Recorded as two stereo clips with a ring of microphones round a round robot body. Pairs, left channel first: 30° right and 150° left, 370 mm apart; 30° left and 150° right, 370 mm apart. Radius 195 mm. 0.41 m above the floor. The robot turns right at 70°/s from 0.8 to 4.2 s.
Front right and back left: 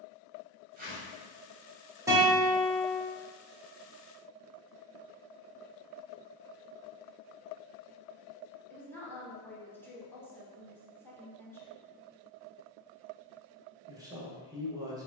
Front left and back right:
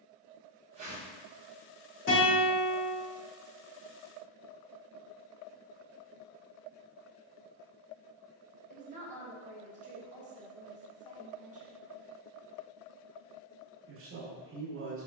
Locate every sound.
0.8 s a whoosh: 170° left, 1.3 m; by 1.2 s 160° right, 1.3 m
2.1 s a guitar: 75° left, 1.5 m; by 2.9 s 135° left, 1.5 m
8.7 s a woman speaking: 110° right, 1.1 m
13.9 s a man speaking: 135° right, 1.0 m